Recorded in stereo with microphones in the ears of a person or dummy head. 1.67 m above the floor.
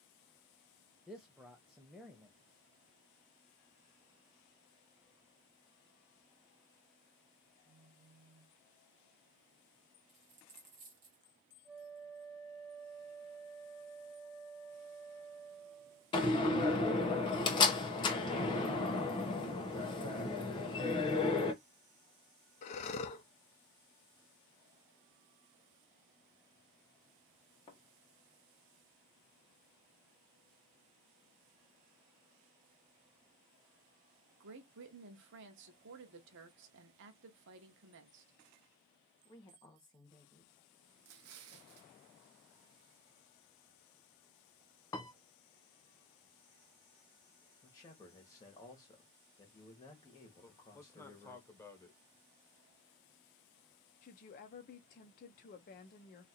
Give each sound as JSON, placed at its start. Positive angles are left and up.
{"t": 1.1, "sound": "a man speaking", "side_deg": 0, "distance_m": 0.7}
{"t": 7.7, "sound": "a phone buzzing", "side_deg": -45, "distance_m": 0.9}
{"t": 10.1, "sound": "a dropped coin", "side_deg": -40, "distance_m": 1.4}
{"t": 11.7, "sound": "a flute", "side_deg": -5, "distance_m": 0.6}
{"t": 16.1, "sound": "a door slam", "side_deg": 25, "distance_m": 0.7}
{"t": 22.6, "sound": "breathing", "side_deg": 30, "distance_m": 0.5}
{"t": 27.7, "sound": "a thud", "side_deg": 25, "distance_m": 1.2}
{"t": 34.4, "sound": "a woman speaking", "side_deg": -65, "distance_m": 0.8}
{"t": 39.2, "sound": "a woman speaking", "side_deg": 25, "distance_m": 1.2}
{"t": 41.0, "sound": "an explosion", "side_deg": -80, "distance_m": 0.6}
{"t": 44.9, "sound": "a piano", "side_deg": 20, "distance_m": 0.5}
{"t": 47.6, "sound": "a man speaking", "side_deg": 20, "distance_m": 1.3}
{"t": 50.4, "sound": "a man speaking", "side_deg": 10, "distance_m": 1.1}
{"t": 54.0, "sound": "a woman speaking", "side_deg": 45, "distance_m": 0.7}